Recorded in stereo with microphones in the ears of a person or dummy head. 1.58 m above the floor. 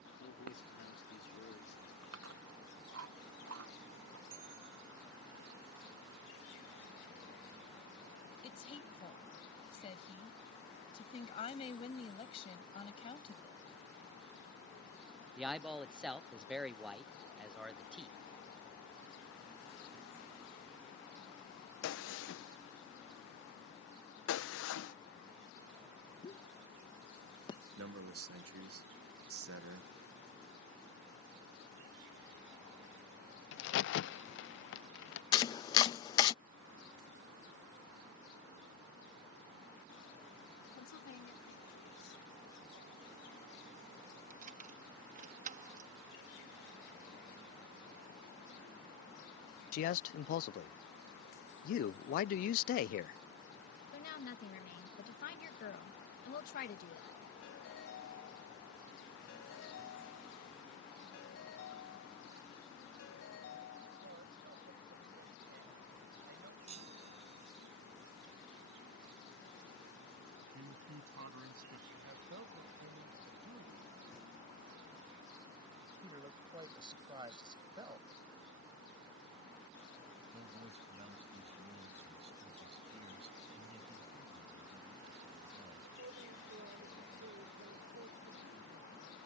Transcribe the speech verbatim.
No voice behind these words. It's hateful, said he, to think I may win the election on account of it. The eyeball itself is very white, as are the teeth. Numberless centuries, et cetera. Pennsylvania. She asked impulsively, "You, why do you stay here?" For now nothing remains but to find your girl, and we'll try to do that. Progress that you have felt with Peter looked quite as surprised as he felt. No voice pronounced these words in speechless ears, and yet his paper was in his heart.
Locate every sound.
0.2 s a man speaking: 65° left (ahead or behind)
2.0 s chewing: 85° right
4.3 s a bell: 85° right
8.4 s a woman speaking: 35° left (ahead or behind)
15.4 s a man speaking: 5° right (ahead or behind)
21.8 s a gunshot: 75° left (ahead or behind)
26.2 s a pop: 30° left (ahead or behind)
27.8 s a man speaking: 80° right
33.5 s a crack: 70° left (ahead or behind)
35.3 s chopping: 25° left (ahead or behind)
40.7 s a woman speaking: 80° left
44.3 s keys jangling: 45° right (ahead or behind)
49.7 s a man speaking: 55° left (ahead or behind)
53.9 s a woman speaking: 60° left (ahead or behind)
57.4 s a ringtone: 80° left
64.0 s a woman speaking: 60° right (ahead or behind)
66.7 s a chime: 40° right (ahead or behind)
70.4 s a man speaking: 85° right
71.9 s a man speaking: 60° right (ahead or behind)
76.0 s a man speaking: 25° right (ahead or behind)
80.3 s a man speaking: 35° right (ahead or behind)
85.8 s a woman speaking: 65° right (ahead or behind)